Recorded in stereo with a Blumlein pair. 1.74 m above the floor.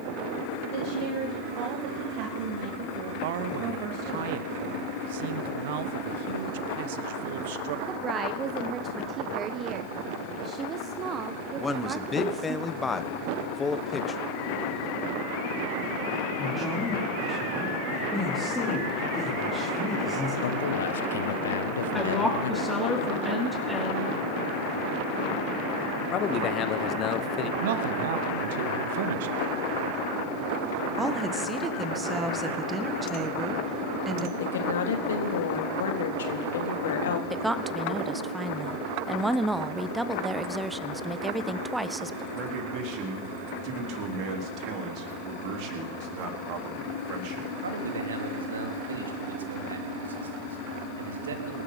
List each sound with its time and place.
0.7 s a woman speaking: 45° right, 2 m
3.2 s a man speaking: 50° right, 1.3 m
7.9 s a woman speaking: 25° right, 1.0 m
11.6 s a man speaking: 10° left, 1.4 m
16.4 s a man speaking: 5° left, 4 m
20.4 s a man speaking: 65° left, 0.9 m
21.9 s a woman speaking: straight ahead, 8.5 m
26.1 s a man speaking: 30° left, 0.9 m
27.6 s a man speaking: 55° right, 1.7 m
31.0 s a woman speaking: 15° right, 1.7 m
34.4 s a woman speaking: 65° left, 3 m
37.3 s a woman speaking: 10° right, 1.0 m
42.3 s a man speaking: 40° right, 4 m
47.6 s a man speaking: 65° right, 3 m